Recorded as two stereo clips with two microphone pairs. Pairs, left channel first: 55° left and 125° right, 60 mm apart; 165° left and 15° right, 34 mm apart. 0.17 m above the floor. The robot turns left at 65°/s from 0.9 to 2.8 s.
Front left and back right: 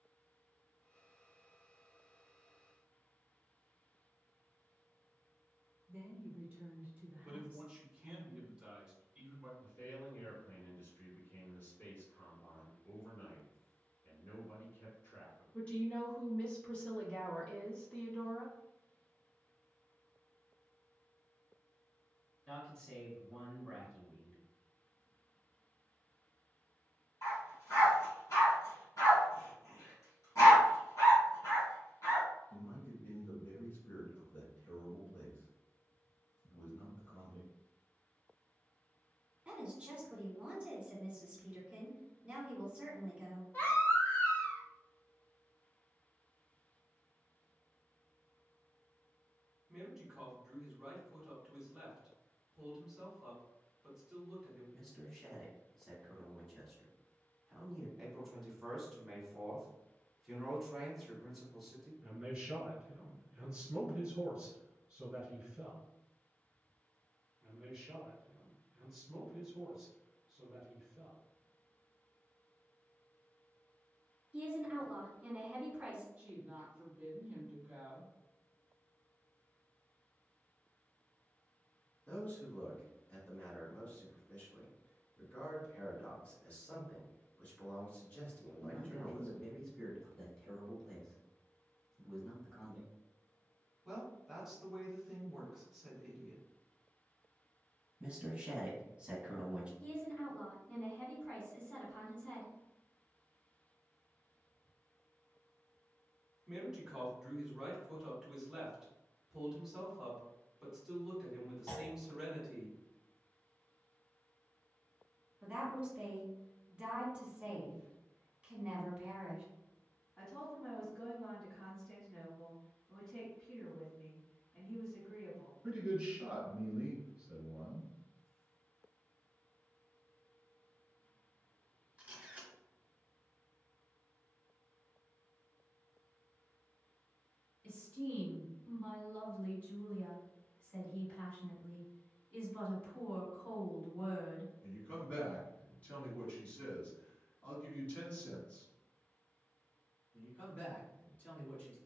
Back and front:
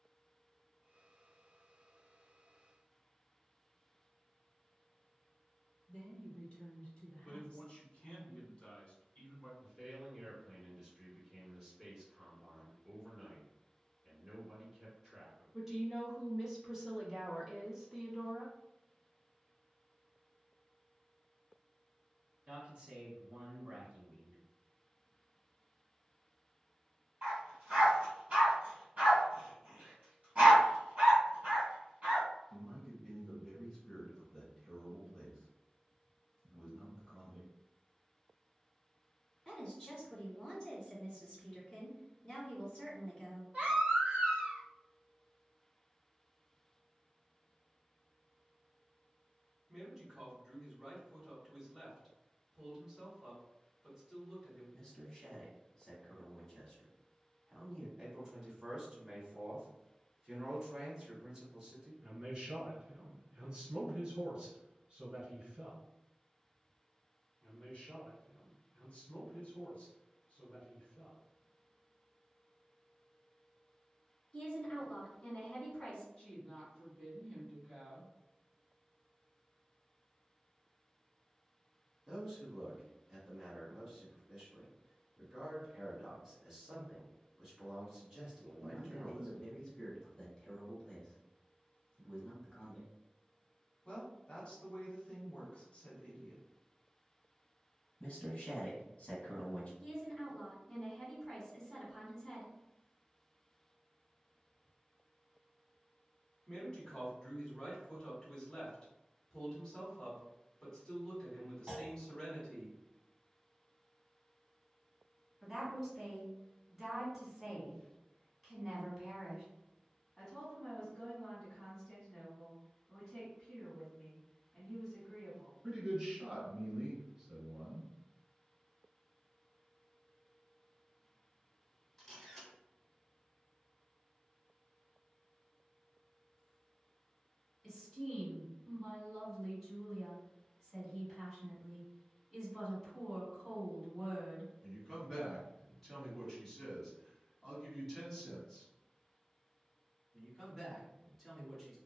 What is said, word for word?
Then he returned to the But if house. once you can be hypnotized, even by The failing airplane industry became the space con arm overnight, and nobody kept track of it. Do you know who Miss Priscilla Gower is, Theodora? Doc had saved one bracky weed. It might have been the very spirit of that terrible place. It was not the comedy. That is just what he wanted, said Missus Peterkin. Now he will certainly go. Merenchikov drew his right foot up to his left, pulled himself up, but still looked at him. Mister Shattuck, said Colonel Winchester, how near? April twenty-first to May fourth. Funeral train through Principal City. And they shot at him, and smote his horse, so that he fell. And they shot at him, and smote his horse, so that he fell. He is an outlaw, and a heavy price. She had not forbidden him to go. Those who look at the matter most superficially regard paradox as something which belongs to jesting and light journalism. It might have been the very spirit of that terrible place. It was not the comedy. Well, that's the way the thing works, said the idiot. Mister Shattuck, said Colonel Winch. He is an outlaw, and a heavy price is set upon his head. Merenchikov drew his right foot up to his left, pulled himself up, but still looked at him with the same serenity. For that which they died to save can never perish. I told him I was going on to Constantinople and would take Peter with me, and he was agreeable. Pretty good shot, Mealy, said one. Esteem, my lovely Julia, said he passionately, is but a poor cold word. And you come back and tell me what she says, I'll give you ten cents. When you come back and tell me what she's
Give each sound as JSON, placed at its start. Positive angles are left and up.
{"t": 5.9, "sound": "a woman speaking", "azimuth_deg": -160, "distance_m": 1.4}
{"t": 7.2, "sound": "a man speaking", "azimuth_deg": 170, "distance_m": 1.1}
{"t": 9.6, "sound": "a man speaking", "azimuth_deg": 80, "distance_m": 2.0}
{"t": 15.5, "sound": "a woman speaking", "azimuth_deg": 45, "distance_m": 1.0}
{"t": 22.5, "sound": "a man speaking", "azimuth_deg": -10, "distance_m": 1.1}
{"t": 27.2, "sound": "a dog barking", "azimuth_deg": 30, "distance_m": 1.9}
{"t": 32.5, "sound": "a man speaking", "azimuth_deg": 95, "distance_m": 1.4}
{"t": 39.5, "sound": "a woman speaking", "azimuth_deg": -165, "distance_m": 1.6}
{"t": 43.5, "sound": "a baby crying", "azimuth_deg": 5, "distance_m": 1.0}
{"t": 49.7, "sound": "a man speaking", "azimuth_deg": -65, "distance_m": 1.3}
{"t": 54.7, "sound": "a man speaking", "azimuth_deg": 130, "distance_m": 1.0}
{"t": 58.0, "sound": "a man speaking", "azimuth_deg": -40, "distance_m": 1.1}
{"t": 62.0, "sound": "a man speaking", "azimuth_deg": -70, "distance_m": 1.2}
{"t": 67.4, "sound": "a man speaking", "azimuth_deg": 155, "distance_m": 1.1}
{"t": 74.3, "sound": "a woman speaking", "azimuth_deg": -155, "distance_m": 1.3}
{"t": 76.2, "sound": "a woman speaking", "azimuth_deg": -150, "distance_m": 1.5}
{"t": 82.1, "sound": "a man speaking", "azimuth_deg": 35, "distance_m": 1.3}
{"t": 88.6, "sound": "a man speaking", "azimuth_deg": 120, "distance_m": 1.2}
{"t": 93.8, "sound": "a woman speaking", "azimuth_deg": 150, "distance_m": 1.2}
{"t": 98.0, "sound": "a man speaking", "azimuth_deg": 180, "distance_m": 1.4}
{"t": 99.8, "sound": "a woman speaking", "azimuth_deg": 100, "distance_m": 1.2}
{"t": 106.5, "sound": "a man speaking", "azimuth_deg": 170, "distance_m": 1.2}
{"t": 111.7, "sound": "a clunk", "azimuth_deg": 15, "distance_m": 0.8}
{"t": 115.4, "sound": "a woman speaking", "azimuth_deg": -95, "distance_m": 1.5}
{"t": 120.2, "sound": "a woman speaking", "azimuth_deg": 100, "distance_m": 1.1}
{"t": 125.6, "sound": "a man speaking", "azimuth_deg": -70, "distance_m": 1.2}
{"t": 132.0, "sound": "a camera shutter", "azimuth_deg": -120, "distance_m": 1.3}
{"t": 137.6, "sound": "a woman speaking", "azimuth_deg": 75, "distance_m": 1.8}
{"t": 144.6, "sound": "a man speaking", "azimuth_deg": 80, "distance_m": 1.2}
{"t": 150.1, "sound": "a man speaking", "azimuth_deg": 65, "distance_m": 1.3}